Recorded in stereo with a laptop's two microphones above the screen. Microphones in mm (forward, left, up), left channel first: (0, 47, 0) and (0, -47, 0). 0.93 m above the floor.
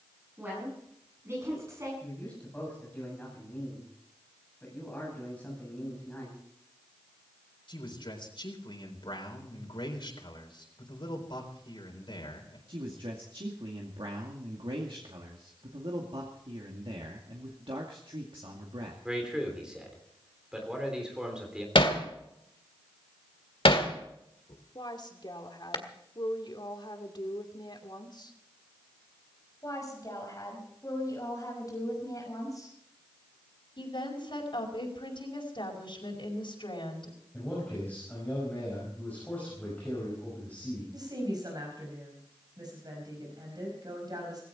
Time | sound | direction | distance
0.4 | a woman speaking | 20° right (ahead or behind) | 8.5 m
2.0 | a man speaking | 15° left (ahead or behind) | 8 m
7.7 | a man speaking | 60° left (ahead or behind) | 4 m
12.7 | a man speaking | 65° right (ahead or behind) | 2 m
19.1 | a man speaking | 5° right (ahead or behind) | 3.5 m
21.8 | hammering | 65° left (ahead or behind) | 1.7 m
24.8 | a woman speaking | 50° left (ahead or behind) | 2.5 m
29.6 | a woman speaking | 40° left (ahead or behind) | 6 m
33.8 | a woman speaking | 60° left (ahead or behind) | 4.5 m
37.3 | a man speaking | 20° left (ahead or behind) | 5.5 m
40.9 | a woman speaking | 45° right (ahead or behind) | 4.5 m